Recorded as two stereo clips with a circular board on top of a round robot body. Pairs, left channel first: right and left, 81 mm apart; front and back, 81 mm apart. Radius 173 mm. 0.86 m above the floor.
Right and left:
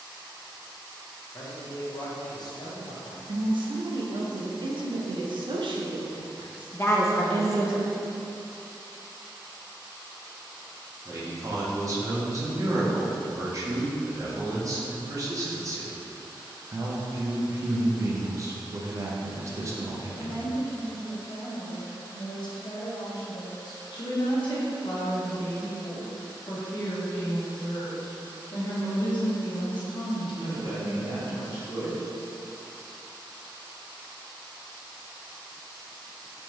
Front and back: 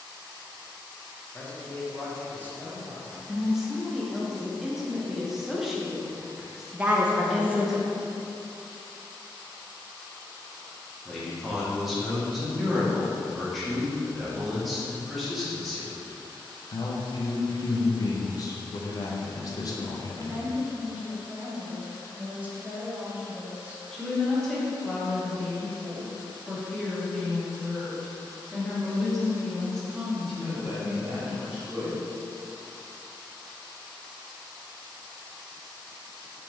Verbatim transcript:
And then somebody else is intimately associated with it. That is amazing. Lady Fawn was known as a miracle of virtue, benevolence, and persistency. How do human beings would have acted as this monk had ended? Men became her grandmothers and raised very large widows. She would not take the flower the day before for fear of being observed, and her motives and feelings common to Could a her. wedding have done much good?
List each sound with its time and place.
1.3 s a man speaking: 65° right, 1.1 m
3.3 s a woman speaking: 95° left, 0.7 m
6.7 s a woman speaking: 115° right, 0.7 m
11.1 s a man speaking: 90° left, 1.1 m
16.7 s a man speaking: 40° left, 0.6 m
20.2 s a woman speaking: 110° right, 0.8 m
23.9 s a woman speaking: 85° right, 1.3 m
30.3 s a man speaking: 100° left, 1.8 m